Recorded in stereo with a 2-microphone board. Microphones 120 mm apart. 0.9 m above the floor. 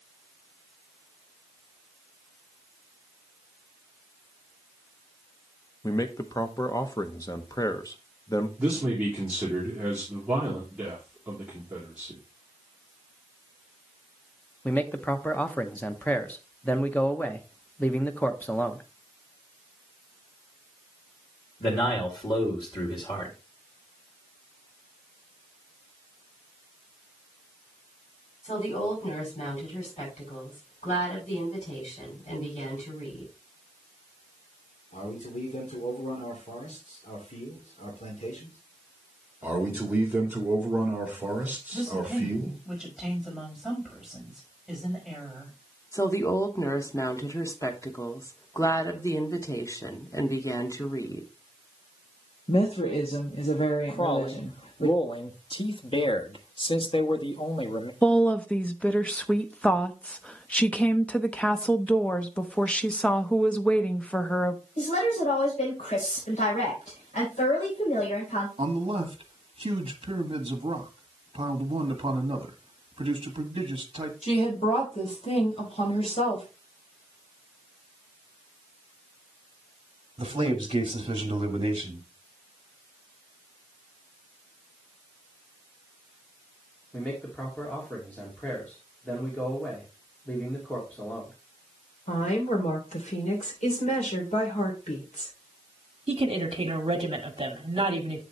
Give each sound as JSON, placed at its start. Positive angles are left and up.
{"t": 5.8, "sound": "a man speaking", "side_deg": 30, "distance_m": 0.8}
{"t": 8.6, "sound": "a man speaking", "side_deg": -10, "distance_m": 3.0}
{"t": 14.7, "sound": "a man speaking", "side_deg": 15, "distance_m": 0.7}
{"t": 21.6, "sound": "a man speaking", "side_deg": 40, "distance_m": 2.5}
{"t": 28.4, "sound": "a woman speaking", "side_deg": 70, "distance_m": 6.5}
{"t": 34.9, "sound": "a man speaking", "side_deg": 75, "distance_m": 2.5}
{"t": 39.4, "sound": "a man speaking", "side_deg": -15, "distance_m": 2.5}
{"t": 41.7, "sound": "a woman speaking", "side_deg": 0, "distance_m": 4.5}
{"t": 45.9, "sound": "a woman speaking", "side_deg": 25, "distance_m": 1.1}
{"t": 52.5, "sound": "a woman speaking", "side_deg": 55, "distance_m": 1.2}
{"t": 53.9, "sound": "a man speaking", "side_deg": 45, "distance_m": 1.1}
{"t": 58.0, "sound": "a woman speaking", "side_deg": 10, "distance_m": 0.7}
{"t": 64.8, "sound": "a woman speaking", "side_deg": 75, "distance_m": 3.5}
{"t": 68.6, "sound": "a man speaking", "side_deg": -45, "distance_m": 1.7}
{"t": 74.2, "sound": "a woman speaking", "side_deg": 60, "distance_m": 4.5}
{"t": 80.2, "sound": "a man speaking", "side_deg": -45, "distance_m": 1.8}
{"t": 86.9, "sound": "a man speaking", "side_deg": 10, "distance_m": 2.0}
{"t": 92.1, "sound": "a woman speaking", "side_deg": 85, "distance_m": 3.0}
{"t": 96.1, "sound": "a woman speaking", "side_deg": -45, "distance_m": 1.9}